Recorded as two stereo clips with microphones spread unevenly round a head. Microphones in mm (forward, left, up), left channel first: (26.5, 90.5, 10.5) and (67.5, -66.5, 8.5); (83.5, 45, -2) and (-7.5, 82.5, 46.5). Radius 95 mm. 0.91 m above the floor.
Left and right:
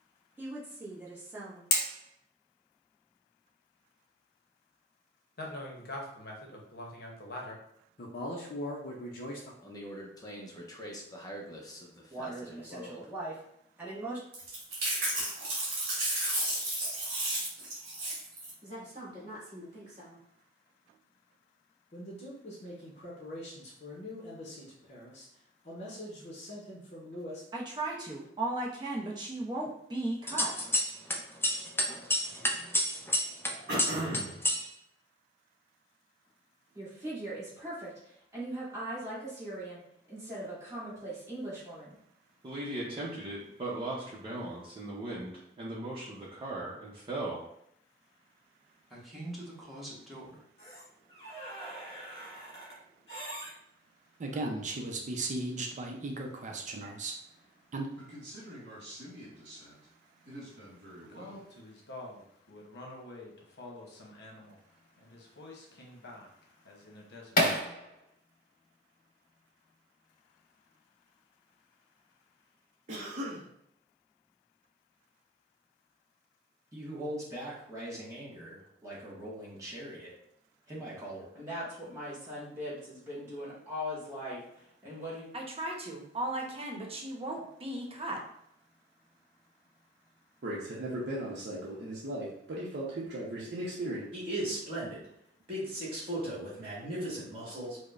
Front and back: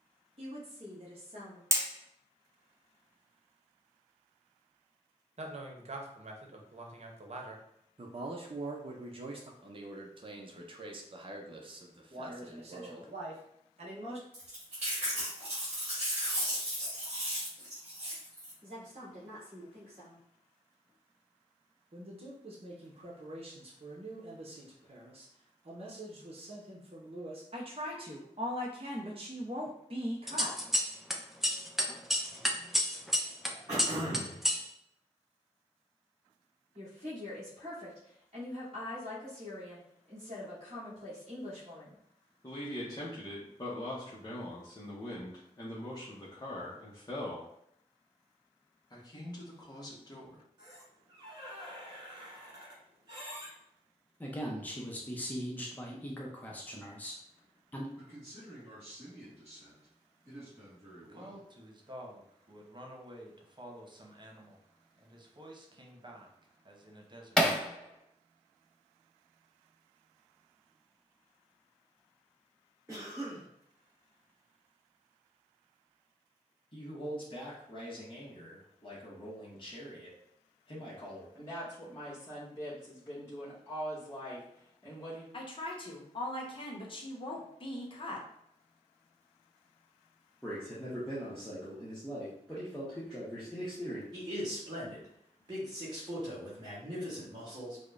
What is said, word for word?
he would see that is so. Not knowing the gospel method of blotting out the latter, to abolish war would rejoice them. On the ordered planes were traced the hieroglyphs of the water is an essential of life, and in most... Zeb Stump did not seem to think so. When the Duke was making preparations for a new embassy to Paris, a message was sent him from Louis. I try to, all I can, but she won't be cut. Your figure is perfect, and you have eyes like a Syrian, instead of a commonplace Englishwoman. The lady attempted it, but lost her balance in the wind and the motion of the car, and fell. I came to the closet door. Again, she was besieged by eager questioners. And but considering our simian descent, it has done very well. Called to his dog, who had run away to follow some animal, and his voice came back as in a desert. He who holds back rising anger like a rolling chariot, him I call her. And that's what my son Bibbs has been doing all his life. And what he... I try to, all I can, but she won't be cut. Briggs had never been on a cycle in his life, but he felt Hoop Driver's inexperienced. He is splendid. Big six-footer with magnificent muscles.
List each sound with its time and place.
0.4 s a woman speaking: 150° right, 1.0 m
1.7 s hammering: 125° left, 0.7 m
5.4 s a man speaking: 130° left, 0.8 m
8.0 s a man speaking: 115° left, 0.5 m
9.6 s a man speaking: 135° left, 0.6 m
12.1 s a man speaking: 155° right, 0.9 m
14.3 s chewing: 120° right, 1.4 m
18.6 s a woman speaking: 140° right, 1.7 m
21.9 s a man speaking: 130° left, 0.8 m
27.5 s a woman speaking: 140° right, 0.6 m
30.3 s scissors: 35° left, 0.6 m
33.7 s throat clearing: 125° right, 1.7 m
36.8 s a woman speaking: 145° right, 1.7 m
42.4 s a man speaking: 20° right, 0.7 m
48.9 s a man speaking: 15° left, 1.2 m
50.6 s a squeak: 175° left, 1.5 m
54.2 s a man speaking: 55° right, 0.5 m
58.0 s a man speaking: 115° right, 1.6 m
61.0 s a man speaking: 105° left, 0.9 m
67.4 s hammering: 70° left, 1.1 m
72.9 s a cough: 120° right, 0.7 m
76.7 s a man speaking: 5° right, 1.5 m
81.3 s a woman speaking: 5° right, 1.1 m
85.3 s a woman speaking: 20° right, 0.9 m
90.4 s a man speaking: 100° right, 0.7 m
94.1 s a man speaking: 130° right, 1.5 m